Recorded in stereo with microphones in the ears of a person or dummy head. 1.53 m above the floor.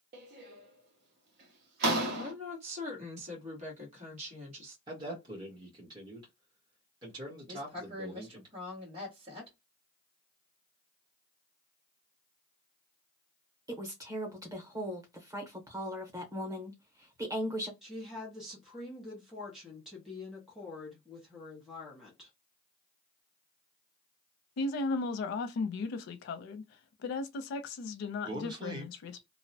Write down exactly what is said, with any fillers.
"I'm not certain," said Rebecca conscientiously. "Had that put in," he continued, and turned the Miss top Parker of the building. And Mister And... Prong and that set. It was terrible to behold the frightful pallor of that woman, the anguish of... She had the supreme good fortune to be in accord with her environment. These animals are often beautifully colored, but as the sexes do not differ in its respect,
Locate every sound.
0.1 s a door slam: 55° right (ahead or behind), 0.6 m
2.2 s a woman speaking: 40° right (ahead or behind), 1.5 m
4.9 s a man speaking: 25° right (ahead or behind), 1.3 m
7.5 s a woman speaking: 30° right (ahead or behind), 1.4 m
13.7 s a woman speaking: 20° right (ahead or behind), 0.7 m
17.8 s a woman speaking: centre (ahead or behind), 1.3 m
24.6 s a woman speaking: 65° left (ahead or behind), 0.6 m
28.2 s a man speaking: 25° right (ahead or behind), 1.2 m